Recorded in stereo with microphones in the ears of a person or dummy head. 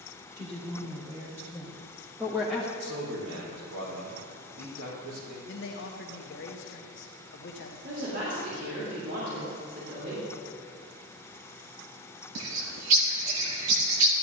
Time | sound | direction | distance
0.4 | a woman speaking | 25° right (ahead or behind) | 2 m
2.8 | a man speaking | 85° right | 4 m
5.5 | a man speaking | 55° left (ahead or behind) | 1.2 m
7.8 | a woman speaking | 65° right (ahead or behind) | 3.5 m
12.3 | a bird | 80° right | 1.0 m